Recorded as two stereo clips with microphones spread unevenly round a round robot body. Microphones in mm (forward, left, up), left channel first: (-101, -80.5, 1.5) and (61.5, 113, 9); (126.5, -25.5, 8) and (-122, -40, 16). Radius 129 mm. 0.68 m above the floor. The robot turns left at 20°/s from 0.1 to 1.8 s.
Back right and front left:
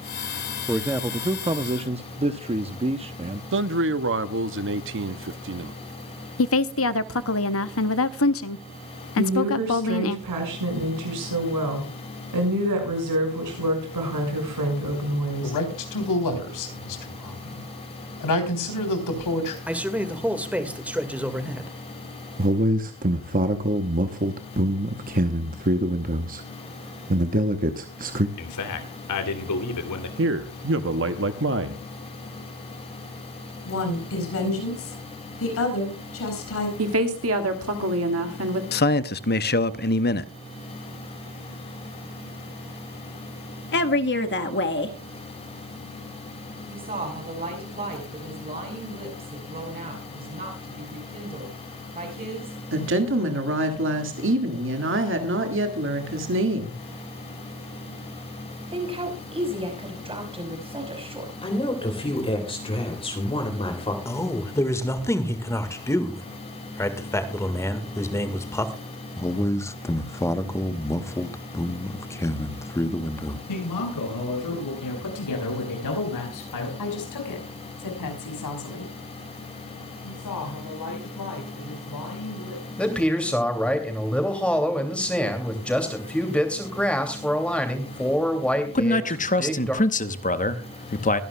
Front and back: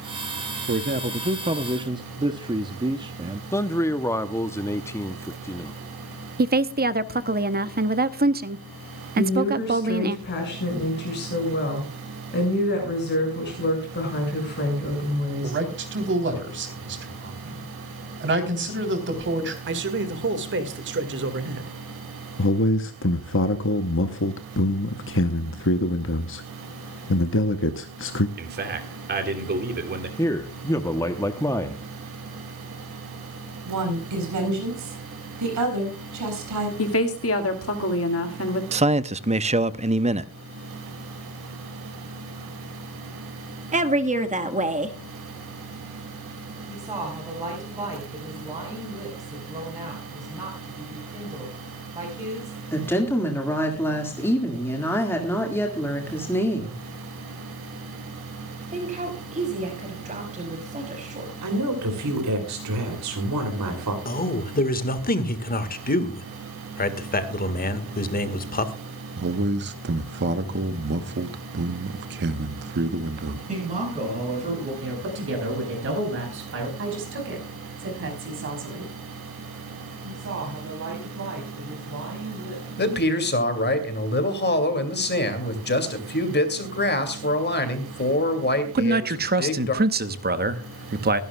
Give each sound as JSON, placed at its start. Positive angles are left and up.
{"t": 0.7, "sound": "a man speaking", "azimuth_deg": 135, "distance_m": 0.7}
{"t": 3.5, "sound": "a man speaking", "azimuth_deg": 80, "distance_m": 0.7}
{"t": 6.4, "sound": "a woman speaking", "azimuth_deg": -130, "distance_m": 0.7}
{"t": 9.2, "sound": "a woman speaking", "azimuth_deg": 55, "distance_m": 6.0}
{"t": 15.4, "sound": "a man speaking", "azimuth_deg": -135, "distance_m": 3.5}
{"t": 19.7, "sound": "a man speaking", "azimuth_deg": 135, "distance_m": 1.9}
{"t": 22.4, "sound": "a man speaking", "azimuth_deg": 0, "distance_m": 0.9}
{"t": 28.4, "sound": "a man speaking", "azimuth_deg": -130, "distance_m": 2.5}
{"t": 30.2, "sound": "a man speaking", "azimuth_deg": 80, "distance_m": 0.8}
{"t": 33.7, "sound": "a woman speaking", "azimuth_deg": -165, "distance_m": 8.0}
{"t": 36.8, "sound": "a woman speaking", "azimuth_deg": 20, "distance_m": 1.8}
{"t": 38.7, "sound": "a man speaking", "azimuth_deg": -125, "distance_m": 0.6}
{"t": 43.7, "sound": "a woman speaking", "azimuth_deg": -125, "distance_m": 1.3}
{"t": 46.7, "sound": "a woman speaking", "azimuth_deg": 105, "distance_m": 6.0}
{"t": 52.7, "sound": "a woman speaking", "azimuth_deg": 85, "distance_m": 1.7}
{"t": 58.7, "sound": "a woman speaking", "azimuth_deg": 120, "distance_m": 5.5}
{"t": 61.4, "sound": "a woman speaking", "azimuth_deg": 160, "distance_m": 3.0}
{"t": 64.0, "sound": "a man speaking", "azimuth_deg": -50, "distance_m": 1.7}
{"t": 69.2, "sound": "a man speaking", "azimuth_deg": 155, "distance_m": 1.0}
{"t": 73.5, "sound": "a man speaking", "azimuth_deg": -115, "distance_m": 7.5}
{"t": 74.8, "sound": "a man speaking", "azimuth_deg": -135, "distance_m": 8.0}
{"t": 76.8, "sound": "a woman speaking", "azimuth_deg": -135, "distance_m": 6.5}
{"t": 80.0, "sound": "a woman speaking", "azimuth_deg": -145, "distance_m": 6.0}
{"t": 82.8, "sound": "a man speaking", "azimuth_deg": -45, "distance_m": 2.5}
{"t": 88.8, "sound": "a man speaking", "azimuth_deg": -160, "distance_m": 0.9}